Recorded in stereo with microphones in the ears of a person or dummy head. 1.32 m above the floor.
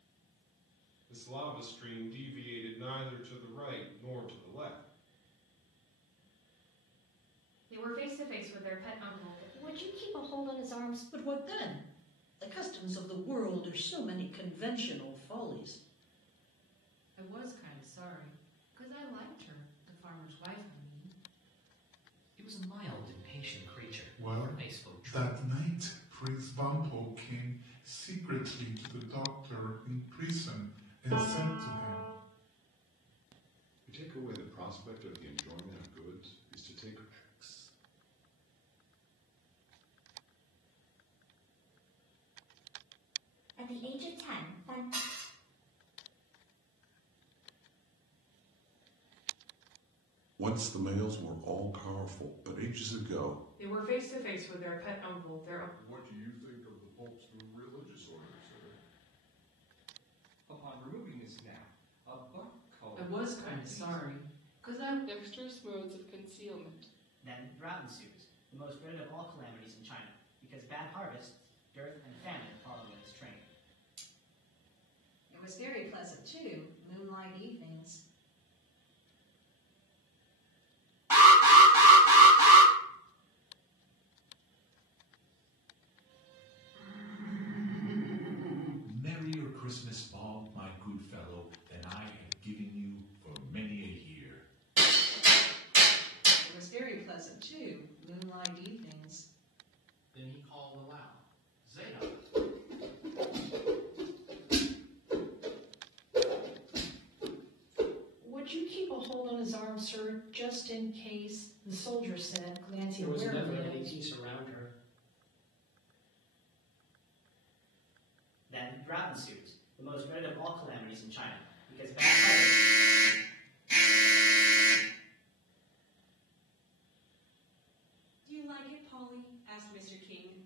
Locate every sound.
1.1 s a man speaking: 10° right (ahead or behind), 1.5 m
7.7 s a woman speaking: 75° right (ahead or behind), 0.8 m
9.5 s a woman speaking: 10° left (ahead or behind), 0.7 m
11.1 s a woman speaking: 5° left (ahead or behind), 0.6 m
17.2 s a woman speaking: 50° right (ahead or behind), 0.8 m
22.4 s a man speaking: 5° right (ahead or behind), 0.8 m
24.2 s a man speaking: 65° right (ahead or behind), 1.2 m
31.1 s a piano: 30° right (ahead or behind), 0.6 m
33.9 s a man speaking: 25° right (ahead or behind), 0.7 m
37.1 s whispering: 70° right (ahead or behind), 0.5 m
43.6 s a woman speaking: 10° right (ahead or behind), 0.8 m
44.9 s dishes clattering: 45° right (ahead or behind), 1.4 m
50.4 s a man speaking: 80° right, 0.5 m
53.6 s a woman speaking: 50° left (ahead or behind), 0.8 m
55.8 s a man speaking: 40° right (ahead or behind), 1.2 m
60.5 s a man speaking: 35° right (ahead or behind), 0.7 m
63.0 s a woman speaking: 70° right (ahead or behind), 1.2 m
65.1 s a woman speaking: 5° right (ahead or behind), 0.6 m
67.2 s a man speaking: 10° right (ahead or behind), 1.8 m
74.0 s cutlery clinking: 30° right (ahead or behind), 0.9 m
75.3 s a woman speaking: 40° right (ahead or behind), 1.2 m
81.1 s an alarm: 15° right (ahead or behind), 0.9 m
86.8 s laughter: 80° right, 0.7 m
88.8 s a man speaking: 45° right (ahead or behind), 1.3 m
94.8 s hammering: 40° right (ahead or behind), 1.3 m
96.4 s a woman speaking: 55° right (ahead or behind), 0.8 m
100.1 s a man speaking: 25° right (ahead or behind), 1.5 m
102.0 s a whoosh: 25° right (ahead or behind), 0.7 m
108.2 s a woman speaking: 10° right (ahead or behind), 0.8 m
113.0 s a man speaking: 25° left (ahead or behind), 0.8 m
118.5 s a man speaking: 35° left (ahead or behind), 1.0 m
122.0 s an alarm: 15° right (ahead or behind), 1.8 m
128.3 s a woman speaking: 70° right (ahead or behind), 1.1 m